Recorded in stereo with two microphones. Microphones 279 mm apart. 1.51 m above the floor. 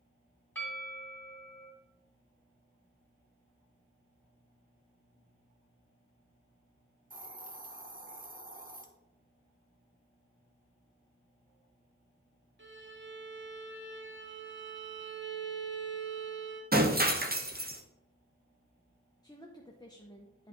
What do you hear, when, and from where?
0.6 s a bell: 5° left (ahead or behind), 3 m
7.1 s a hiss: 30° right (ahead or behind), 1.0 m
12.6 s a violin: 40° right (ahead or behind), 1.1 m
16.7 s breaking glass: 35° right (ahead or behind), 0.9 m
19.2 s a woman speaking: 15° left (ahead or behind), 0.8 m